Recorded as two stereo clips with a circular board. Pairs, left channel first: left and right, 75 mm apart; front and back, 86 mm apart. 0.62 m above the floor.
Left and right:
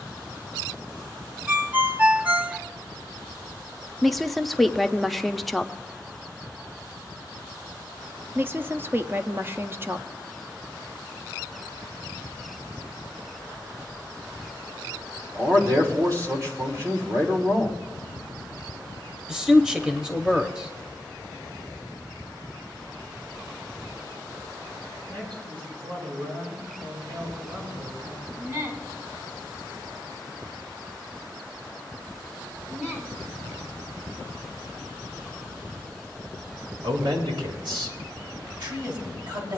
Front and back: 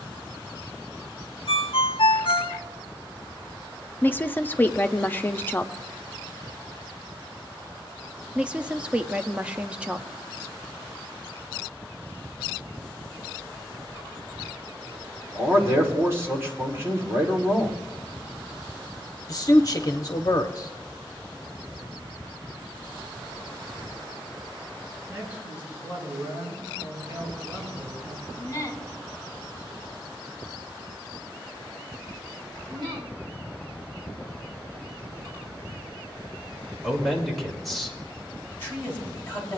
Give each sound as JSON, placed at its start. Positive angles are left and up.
{"t": 1.5, "sound": "a ringtone", "azimuth_deg": -15, "distance_m": 0.5}
{"t": 4.0, "sound": "a woman speaking", "azimuth_deg": 0, "distance_m": 0.5}
{"t": 8.3, "sound": "a woman speaking", "azimuth_deg": -115, "distance_m": 0.6}
{"t": 15.3, "sound": "a man speaking", "azimuth_deg": -125, "distance_m": 2.0}
{"t": 19.3, "sound": "a man speaking", "azimuth_deg": -15, "distance_m": 0.8}
{"t": 25.1, "sound": "a man speaking", "azimuth_deg": -110, "distance_m": 4.0}
{"t": 28.4, "sound": "a woman speaking", "azimuth_deg": -50, "distance_m": 3.0}
{"t": 32.7, "sound": "a woman speaking", "azimuth_deg": -140, "distance_m": 3.0}
{"t": 36.8, "sound": "a man speaking", "azimuth_deg": -85, "distance_m": 2.0}
{"t": 38.5, "sound": "a man speaking", "azimuth_deg": -65, "distance_m": 3.5}